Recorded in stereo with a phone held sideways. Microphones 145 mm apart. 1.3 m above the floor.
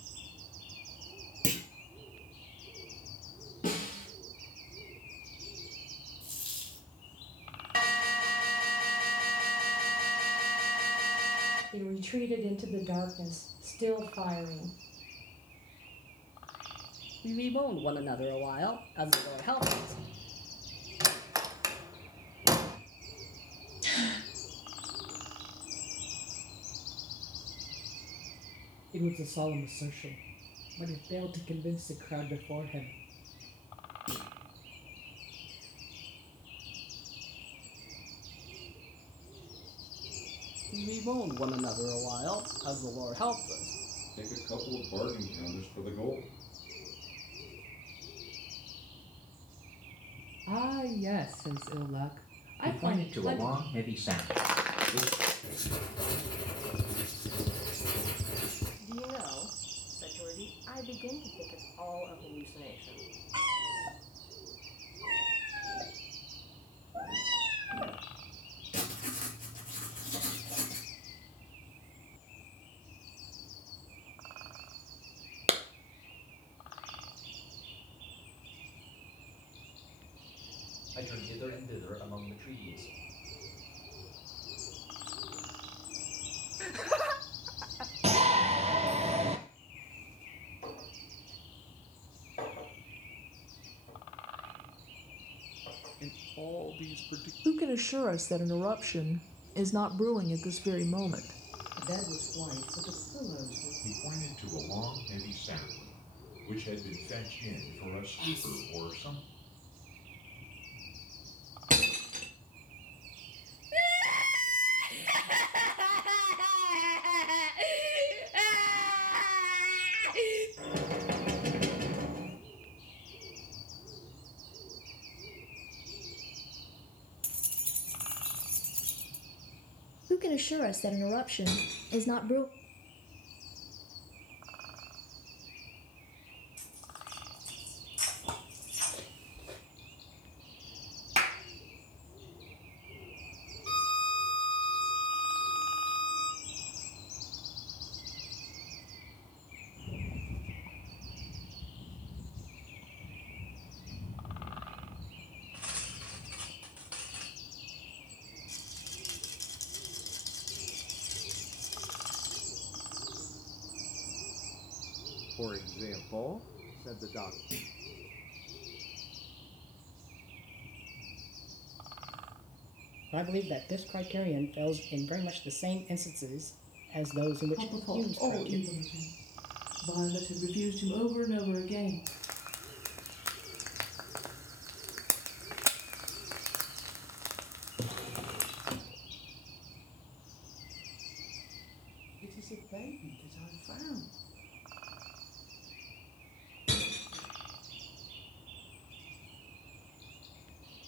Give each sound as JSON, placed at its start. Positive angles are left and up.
{"t": 1.4, "sound": "a clunk", "side_deg": -60, "distance_m": 1.0}
{"t": 3.6, "sound": "a snare drum", "side_deg": 70, "distance_m": 3.0}
{"t": 6.2, "sound": "a dropped coin", "side_deg": 40, "distance_m": 4.0}
{"t": 7.7, "sound": "an alarm", "side_deg": -80, "distance_m": 1.6}
{"t": 11.7, "sound": "a woman speaking", "side_deg": -35, "distance_m": 2.0}
{"t": 17.2, "sound": "a man speaking", "side_deg": 80, "distance_m": 0.8}
{"t": 19.1, "sound": "a door slam", "side_deg": -25, "distance_m": 0.6}
{"t": 23.8, "sound": "a gasp", "side_deg": 40, "distance_m": 2.5}
{"t": 28.9, "sound": "a man speaking", "side_deg": -60, "distance_m": 1.0}
{"t": 34.1, "sound": "a clunk", "side_deg": 60, "distance_m": 2.0}
{"t": 40.7, "sound": "a man speaking", "side_deg": -35, "distance_m": 0.8}
{"t": 44.2, "sound": "a man speaking", "side_deg": 60, "distance_m": 1.9}
{"t": 50.5, "sound": "a woman speaking", "side_deg": -75, "distance_m": 0.9}
{"t": 52.6, "sound": "a man speaking", "side_deg": -10, "distance_m": 1.8}
{"t": 54.1, "sound": "crumpling", "side_deg": -10, "distance_m": 0.9}
{"t": 55.4, "sound": "writing", "side_deg": 30, "distance_m": 2.0}
{"t": 58.8, "sound": "a woman speaking", "side_deg": 15, "distance_m": 1.6}
{"t": 63.3, "sound": "a cat meowing", "side_deg": -30, "distance_m": 0.9}
{"t": 68.7, "sound": "writing", "side_deg": 65, "distance_m": 2.5}
{"t": 75.5, "sound": "a clap", "side_deg": -45, "distance_m": 0.9}
{"t": 81.0, "sound": "a man speaking", "side_deg": 30, "distance_m": 3.0}
{"t": 86.6, "sound": "laughter", "side_deg": -5, "distance_m": 0.7}
{"t": 88.0, "sound": "a shout", "side_deg": -45, "distance_m": 0.7}
{"t": 90.6, "sound": "a clink", "side_deg": 65, "distance_m": 3.0}
{"t": 96.0, "sound": "a man speaking", "side_deg": 55, "distance_m": 0.8}
{"t": 97.5, "sound": "a woman speaking", "side_deg": -20, "distance_m": 0.7}
{"t": 101.8, "sound": "a woman speaking", "side_deg": 55, "distance_m": 1.9}
{"t": 103.8, "sound": "a man speaking", "side_deg": 75, "distance_m": 3.0}
{"t": 108.2, "sound": "whispering", "side_deg": 90, "distance_m": 3.0}
{"t": 111.7, "sound": "breaking glass", "side_deg": -65, "distance_m": 1.0}
{"t": 113.7, "sound": "crying", "side_deg": -65, "distance_m": 0.5}
{"t": 120.6, "sound": "knocking", "side_deg": -70, "distance_m": 0.7}
{"t": 127.2, "sound": "keys jangling", "side_deg": -40, "distance_m": 0.7}
{"t": 130.1, "sound": "a woman speaking", "side_deg": 80, "distance_m": 0.6}
{"t": 131.4, "sound": "breaking glass", "side_deg": 20, "distance_m": 2.5}
{"t": 136.6, "sound": "tearing paper", "side_deg": 60, "distance_m": 2.5}
{"t": 138.1, "sound": "footsteps", "side_deg": -45, "distance_m": 1.9}
{"t": 141.2, "sound": "a clap", "side_deg": -50, "distance_m": 1.4}
{"t": 143.7, "sound": "a violin", "side_deg": 35, "distance_m": 0.5}
{"t": 149.8, "sound": "a rattle", "side_deg": 65, "distance_m": 0.7}
{"t": 155.5, "sound": "cutlery clinking", "side_deg": -10, "distance_m": 1.1}
{"t": 158.5, "sound": "a rattle", "side_deg": 20, "distance_m": 0.6}
{"t": 165.4, "sound": "a man speaking", "side_deg": 15, "distance_m": 0.6}
{"t": 167.5, "sound": "a clunk", "side_deg": -65, "distance_m": 0.8}
{"t": 173.1, "sound": "a man speaking", "side_deg": -50, "distance_m": 0.9}
{"t": 177.6, "sound": "a woman speaking", "side_deg": 65, "distance_m": 1.9}
{"t": 182.1, "sound": "frying", "side_deg": -20, "distance_m": 0.6}
{"t": 187.8, "sound": "a drawer", "side_deg": -45, "distance_m": 0.8}
{"t": 192.2, "sound": "a man speaking", "side_deg": 35, "distance_m": 2.0}
{"t": 196.7, "sound": "breaking glass", "side_deg": 50, "distance_m": 2.0}